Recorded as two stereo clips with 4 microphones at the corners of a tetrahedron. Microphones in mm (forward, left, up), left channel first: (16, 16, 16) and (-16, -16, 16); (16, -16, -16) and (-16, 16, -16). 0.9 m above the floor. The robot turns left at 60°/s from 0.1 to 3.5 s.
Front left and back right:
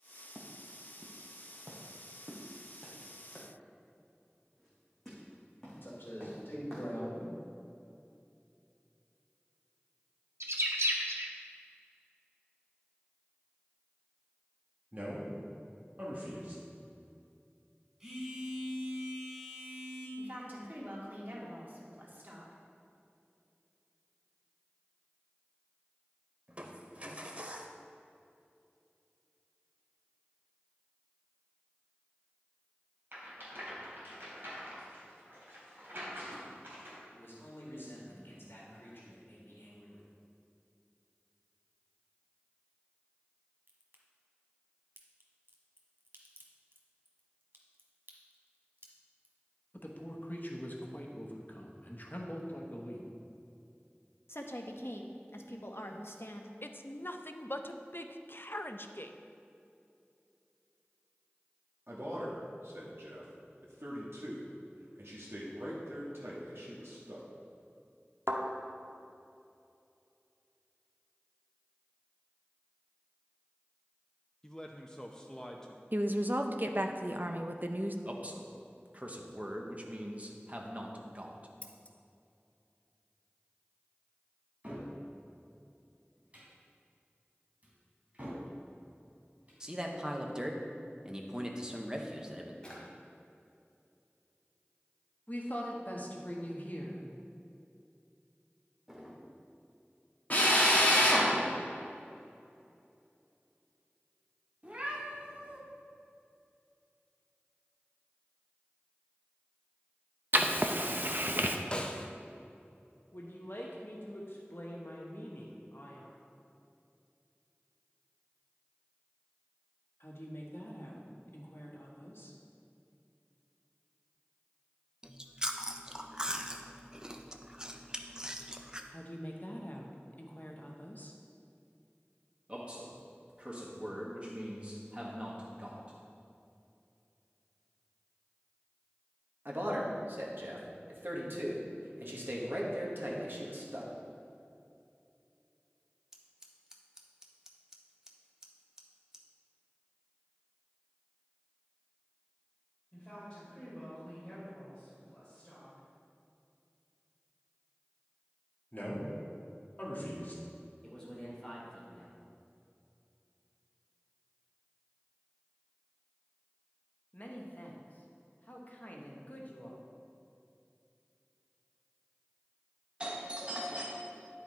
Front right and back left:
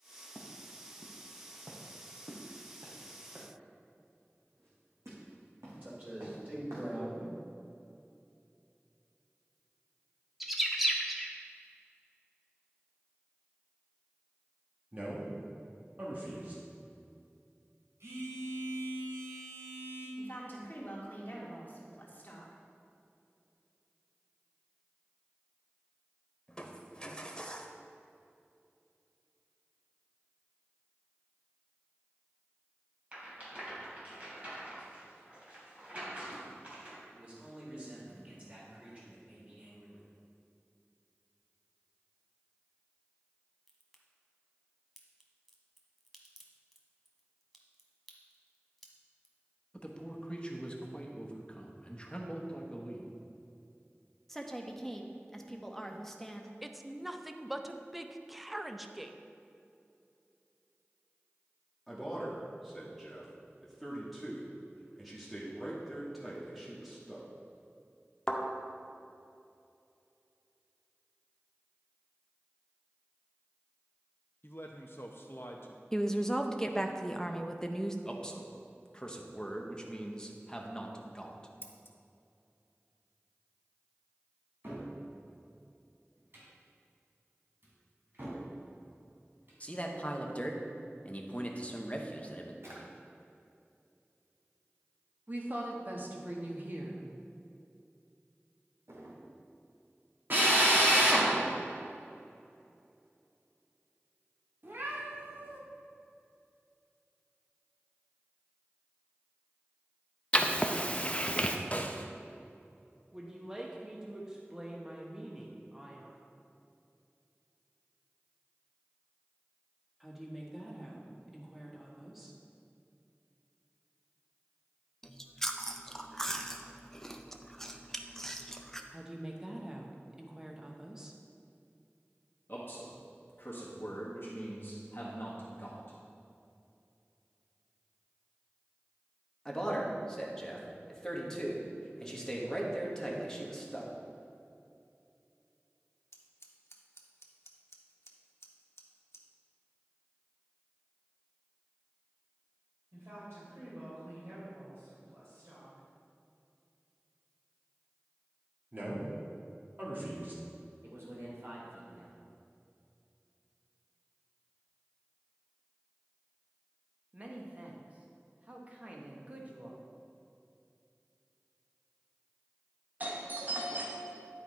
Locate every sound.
0.3 s footsteps: 95° right, 2 m; by 6.8 s 140° left, 5 m
5.8 s a man speaking: 80° left, 3 m
10.4 s a bird: 135° right, 0.8 m
14.9 s a man speaking: straight behind, 1.6 m
18.0 s a phone buzzing: 150° left, 3 m
20.2 s a woman speaking: 95° right, 1.9 m
26.5 s crushing: 100° right, 0.7 m
33.1 s a rattle: 170° right, 3 m
37.1 s a man speaking: 75° left, 3 m
43.7 s a crack: 130° right, 1.2 m
49.7 s a man speaking: 15° left, 1.1 m
54.3 s a woman speaking: 40° left, 0.8 m
56.6 s a woman speaking: 50° left, 0.5 m
61.9 s a man speaking: 135° right, 1.2 m
68.3 s a thud: 120° right, 0.9 m
74.4 s a man speaking: 25° right, 0.5 m
75.9 s a woman speaking: 120° right, 0.5 m
78.0 s a man speaking: 110° right, 0.9 m
81.6 s scissors: 5° right, 0.7 m
84.6 s a cupboard door: 175° left, 3 m
89.6 s a man speaking: 75° right, 0.9 m
92.6 s a drawer: 115° left, 2.5 m
95.3 s a woman speaking: 95° left, 1.4 m
98.9 s a drawer: 150° left, 1.3 m
100.3 s a drill: 100° left, 2 m
104.6 s a cat meowing: 170° left, 1.2 m
110.3 s writing: 105° right, 0.6 m
111.7 s a snare drum: 5° right, 0.7 m
113.1 s a man speaking: 60° left, 0.8 m
120.0 s a woman speaking: 50° left, 1.5 m
125.0 s chewing: 115° right, 0.5 m
128.9 s a woman speaking: 65° left, 1.0 m
132.5 s a man speaking: 70° right, 1.6 m
139.4 s a man speaking: 120° right, 1.5 m
146.1 s scissors: 55° right, 0.8 m
152.9 s a woman speaking: 125° left, 3 m
158.7 s a man speaking: 95° left, 2 m
160.8 s a man speaking: 125° left, 2.5 m
167.1 s a man speaking: 90° left, 1.3 m
173.0 s a doorbell: 170° left, 1.1 m